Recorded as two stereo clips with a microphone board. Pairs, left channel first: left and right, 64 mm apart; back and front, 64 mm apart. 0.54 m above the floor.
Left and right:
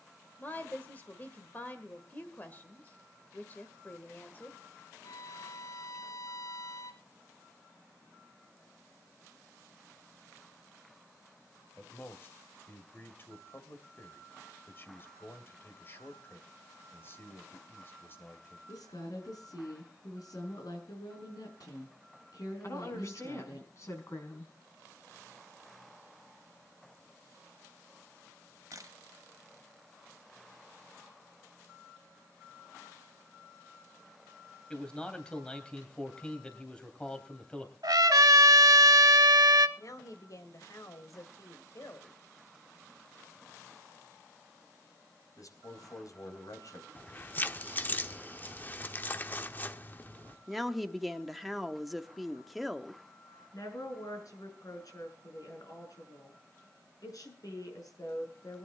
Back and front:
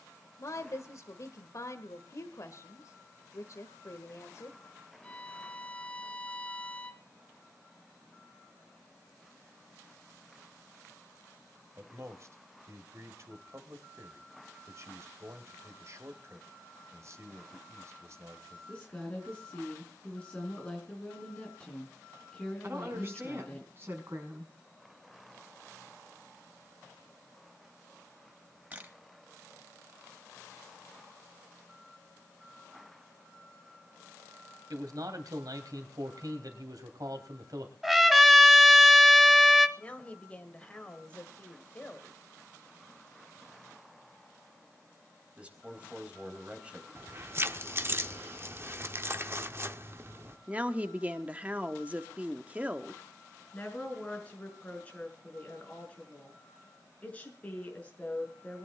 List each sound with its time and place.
0.4 s a woman speaking: 150° left, 1.8 m
5.0 s a violin: 110° left, 1.7 m
11.8 s a man speaking: 40° left, 2.5 m
18.7 s a woman speaking: 105° left, 5 m
22.6 s a woman speaking: 50° left, 5 m
28.7 s a camera shutter: 60° right, 2.0 m
34.7 s a man speaking: 15° left, 2.5 m
37.8 s a trumpet: 85° right, 1.2 m
39.8 s a woman speaking: 110° left, 2.5 m
45.4 s a man speaking: 70° left, 3.5 m
47.0 s keys jangling: 40° left, 0.8 m
50.5 s a woman speaking: 5° right, 1.0 m
53.5 s a woman speaking: 110° left, 6 m